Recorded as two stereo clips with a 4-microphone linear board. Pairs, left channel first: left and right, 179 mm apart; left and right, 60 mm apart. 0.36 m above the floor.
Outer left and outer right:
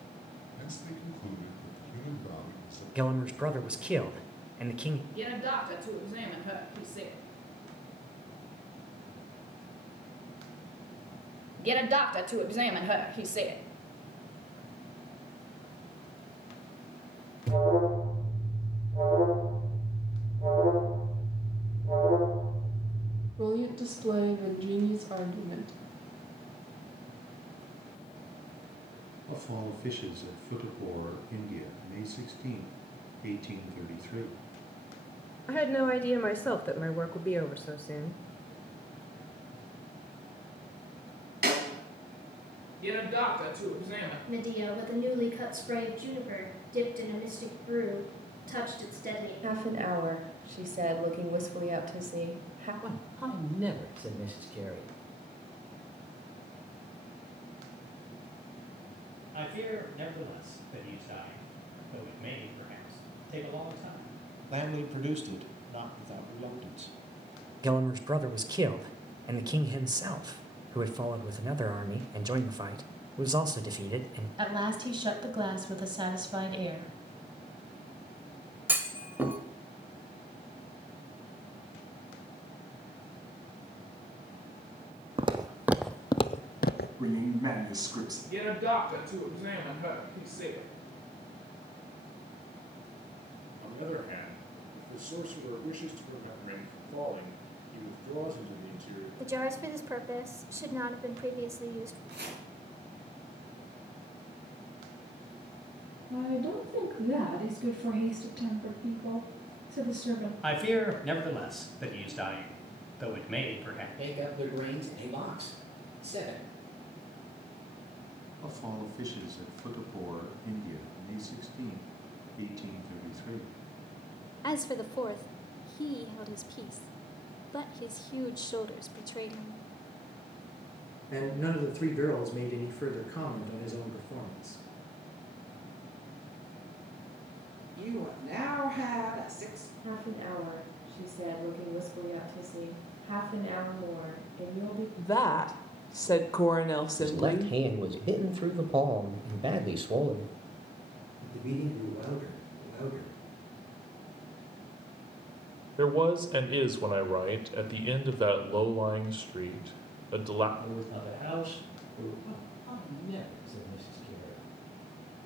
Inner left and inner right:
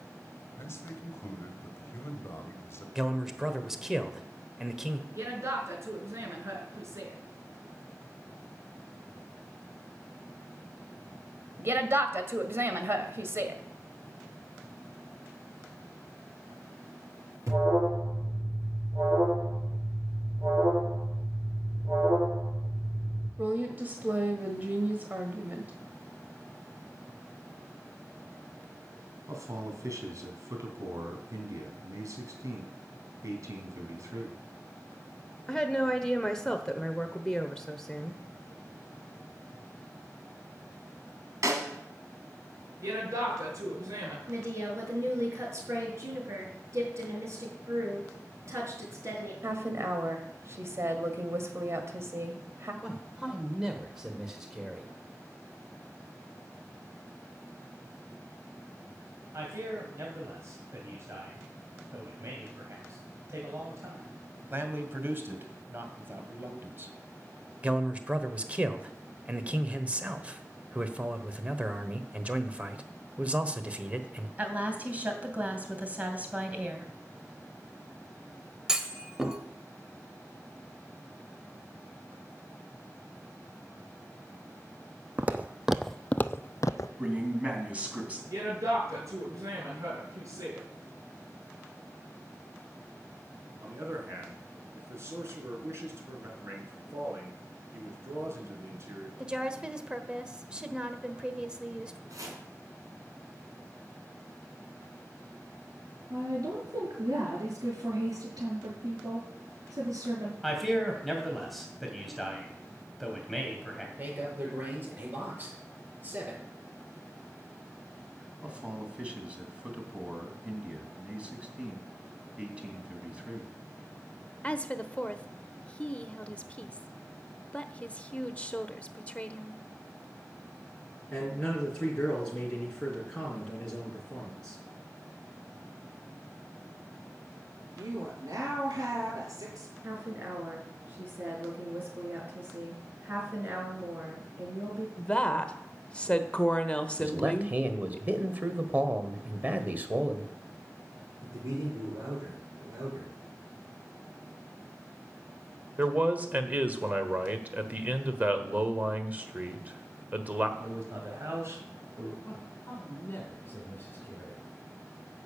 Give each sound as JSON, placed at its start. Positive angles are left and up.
{"t": 0.6, "sound": "a man speaking", "side_deg": 50, "distance_m": 1.9}
{"t": 3.0, "sound": "a man speaking", "side_deg": -5, "distance_m": 1.3}
{"t": 5.1, "sound": "a woman speaking", "side_deg": -50, "distance_m": 3.5}
{"t": 11.6, "sound": "a woman speaking", "side_deg": -45, "distance_m": 1.7}
{"t": 17.5, "sound": "an alarm", "side_deg": -55, "distance_m": 6.0}
{"t": 23.4, "sound": "a woman speaking", "side_deg": -30, "distance_m": 1.3}
{"t": 29.3, "sound": "a man speaking", "side_deg": -65, "distance_m": 3.5}
{"t": 35.5, "sound": "a woman speaking", "side_deg": 10, "distance_m": 0.9}
{"t": 41.4, "sound": "a snare drum", "side_deg": -65, "distance_m": 2.5}
{"t": 42.8, "sound": "a woman speaking", "side_deg": -60, "distance_m": 6.5}
{"t": 44.3, "sound": "a woman speaking", "side_deg": -55, "distance_m": 5.5}
{"t": 49.4, "sound": "a woman speaking", "side_deg": -50, "distance_m": 2.0}
{"t": 52.8, "sound": "a man speaking", "side_deg": -10, "distance_m": 1.5}
{"t": 59.3, "sound": "a man speaking", "side_deg": -50, "distance_m": 2.5}
{"t": 64.5, "sound": "a man speaking", "side_deg": -40, "distance_m": 2.0}
{"t": 67.6, "sound": "a man speaking", "side_deg": -25, "distance_m": 1.1}
{"t": 74.4, "sound": "a woman speaking", "side_deg": -25, "distance_m": 2.5}
{"t": 78.7, "sound": "a clunk", "side_deg": -10, "distance_m": 1.5}
{"t": 85.2, "sound": "footsteps", "side_deg": -30, "distance_m": 1.0}
{"t": 87.0, "sound": "a man speaking", "side_deg": -20, "distance_m": 3.0}
{"t": 88.3, "sound": "a woman speaking", "side_deg": -65, "distance_m": 6.0}
{"t": 93.6, "sound": "a man speaking", "side_deg": -50, "distance_m": 3.5}
{"t": 99.2, "sound": "a woman speaking", "side_deg": -15, "distance_m": 1.2}
{"t": 102.1, "sound": "chopping", "side_deg": -70, "distance_m": 4.0}
{"t": 106.1, "sound": "a woman speaking", "side_deg": -80, "distance_m": 5.5}
{"t": 110.4, "sound": "a man speaking", "side_deg": 0, "distance_m": 2.5}
{"t": 114.0, "sound": "a man speaking", "side_deg": -30, "distance_m": 6.0}
{"t": 118.4, "sound": "a man speaking", "side_deg": -20, "distance_m": 2.5}
{"t": 124.4, "sound": "a woman speaking", "side_deg": 25, "distance_m": 0.8}
{"t": 131.1, "sound": "a man speaking", "side_deg": 15, "distance_m": 3.5}
{"t": 137.8, "sound": "a woman speaking", "side_deg": -70, "distance_m": 6.5}
{"t": 139.8, "sound": "a woman speaking", "side_deg": -35, "distance_m": 5.0}
{"t": 145.0, "sound": "a woman speaking", "side_deg": 20, "distance_m": 1.1}
{"t": 147.0, "sound": "a man speaking", "side_deg": -30, "distance_m": 1.3}
{"t": 151.2, "sound": "a man speaking", "side_deg": -60, "distance_m": 6.5}
{"t": 155.8, "sound": "a man speaking", "side_deg": -30, "distance_m": 1.3}
{"t": 160.6, "sound": "a man speaking", "side_deg": -50, "distance_m": 2.5}
{"t": 162.2, "sound": "a man speaking", "side_deg": 40, "distance_m": 3.0}